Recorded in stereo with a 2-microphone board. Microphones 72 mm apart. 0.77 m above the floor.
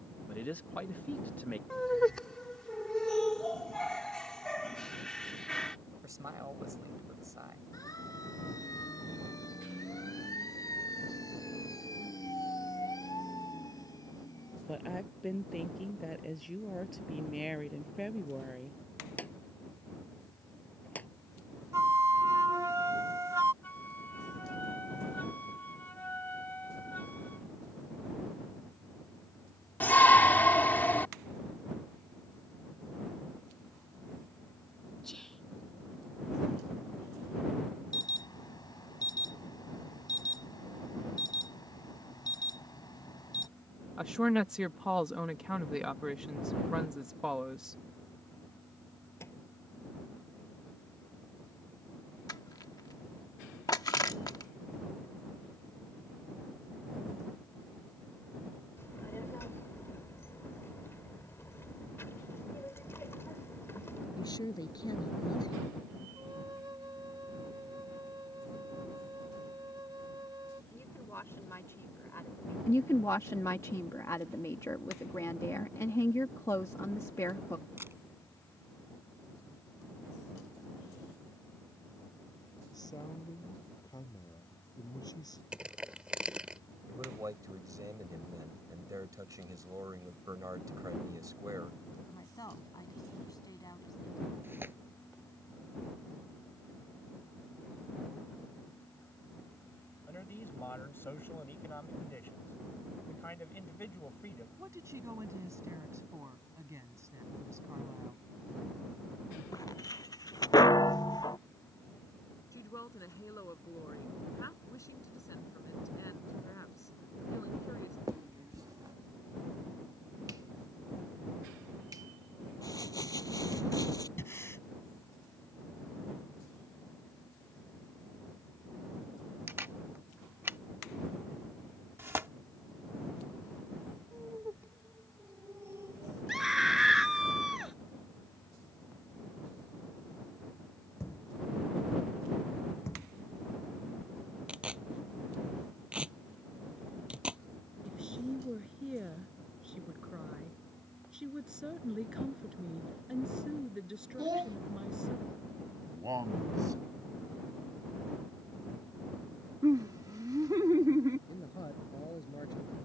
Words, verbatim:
but it is quite a feat to make. Her smile whistling with a sigh. But I've been thinking that as you are to be married in February, Ashur-Natsir Pal's own account of the operations runs as follows. Be sure they cannot meet him. You can wash in my chamber, added the major. You can wash in my chamber, added the major with a grand air, and hang your clothes on the spare hook. Sounding chimera in which he He would have liked to examine him then, and there touching his luring with Bernard to Crimea Square. Myself, I just would have stayed out as they did. Under these modern social and economic conditions, the kind of individual freedom... What did she go into hysterics for? Again, snapped Miss Carlyle. She dwelt in a halo of glory, half wishing to descend from it, and, perhaps, feeling curiously amused. She would certainly comfort me and soothe the destruction of my soul. Wands. In the hut, all is marching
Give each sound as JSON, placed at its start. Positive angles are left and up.
{"t": 0.3, "sound": "a man speaking", "side_deg": 25}
{"t": 1.7, "sound": "laughter", "side_deg": 10}
{"t": 6.0, "sound": "a man speaking", "side_deg": -55}
{"t": 7.7, "sound": "a siren", "side_deg": 55}
{"t": 14.7, "sound": "a woman speaking", "side_deg": 0}
{"t": 19.2, "sound": "a drawer", "side_deg": 25}
{"t": 21.7, "sound": "a flute", "side_deg": -45}
{"t": 23.6, "sound": "a flute", "side_deg": 30}
{"t": 29.8, "sound": "a shout", "side_deg": 25}
{"t": 35.0, "sound": "whispering", "side_deg": 5}
{"t": 37.9, "sound": "an alarm", "side_deg": 75}
{"t": 44.0, "sound": "a woman speaking", "side_deg": -10}
{"t": 49.2, "sound": "a microwave", "side_deg": 40}
{"t": 52.3, "sound": "crushing", "side_deg": 65}
{"t": 58.8, "sound": "a child speaking", "side_deg": 40}
{"t": 64.2, "sound": "a woman speaking", "side_deg": 75}
{"t": 66.2, "sound": "a flute", "side_deg": -70}
{"t": 70.7, "sound": "a woman speaking", "side_deg": 35}
{"t": 72.7, "sound": "a woman speaking", "side_deg": 45}
{"t": 77.8, "sound": "a camera shutter", "side_deg": -35}
{"t": 82.7, "sound": "a man speaking", "side_deg": 70}
{"t": 85.5, "sound": "crushing", "side_deg": -15}
{"t": 86.9, "sound": "a man speaking", "side_deg": -60}
{"t": 92.1, "sound": "a woman speaking", "side_deg": 65}
{"t": 94.4, "sound": "tearing paper", "side_deg": -35}
{"t": 100.1, "sound": "a man speaking", "side_deg": 35}
{"t": 104.6, "sound": "a woman speaking", "side_deg": -45}
{"t": 109.5, "sound": "footsteps", "side_deg": 60}
{"t": 112.5, "sound": "a woman speaking", "side_deg": 50}
{"t": 118.1, "sound": "a finger snap", "side_deg": -55}
{"t": 122.6, "sound": "crumpling", "side_deg": 60}
{"t": 124.2, "sound": "breathing", "side_deg": 40}
{"t": 129.5, "sound": "a camera shutter", "side_deg": -35}
{"t": 132.0, "sound": "tearing paper", "side_deg": -35}
{"t": 134.1, "sound": "laughter", "side_deg": -35}
{"t": 136.3, "sound": "a scream", "side_deg": -5}
{"t": 141.0, "sound": "a thud", "side_deg": 40}
{"t": 144.5, "sound": "tearing paper", "side_deg": -15}
{"t": 147.8, "sound": "a woman speaking", "side_deg": -10}
{"t": 154.2, "sound": "a child speaking", "side_deg": -80}
{"t": 155.9, "sound": "a man speaking", "side_deg": -55}
{"t": 159.6, "sound": "laughter", "side_deg": -60}
{"t": 161.3, "sound": "a man speaking", "side_deg": 75}